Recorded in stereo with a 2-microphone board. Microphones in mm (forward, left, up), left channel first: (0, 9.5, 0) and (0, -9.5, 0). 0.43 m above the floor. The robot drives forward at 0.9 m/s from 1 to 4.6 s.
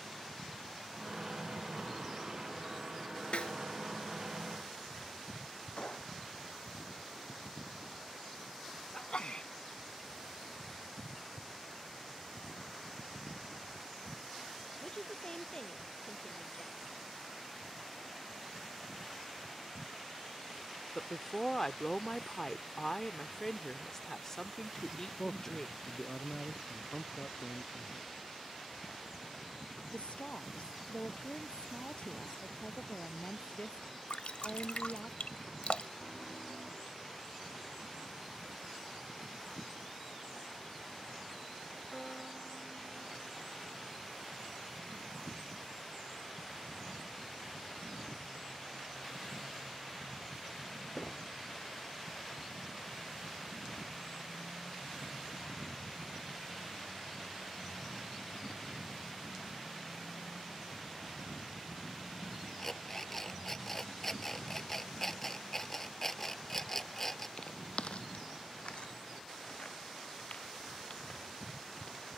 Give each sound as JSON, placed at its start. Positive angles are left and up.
{"t": 3.3, "sound": "a snare drum", "side_deg": 75}
{"t": 5.8, "sound": "a gunshot", "side_deg": 65}
{"t": 8.9, "sound": "a sneeze", "side_deg": 50}
{"t": 14.8, "sound": "a woman speaking", "side_deg": 35}
{"t": 20.9, "sound": "a woman speaking", "side_deg": 15}
{"t": 24.9, "sound": "a man speaking", "side_deg": 45}
{"t": 29.9, "sound": "a woman speaking", "side_deg": 85}
{"t": 34.1, "sound": "dripping", "side_deg": 80}
{"t": 36.0, "sound": "an alarm", "side_deg": 50}
{"t": 41.9, "sound": "a piano", "side_deg": -10}
{"t": 51.0, "sound": "knocking", "side_deg": 0}
{"t": 62.6, "sound": "an alarm clock", "side_deg": 15}
{"t": 67.4, "sound": "footsteps", "side_deg": 60}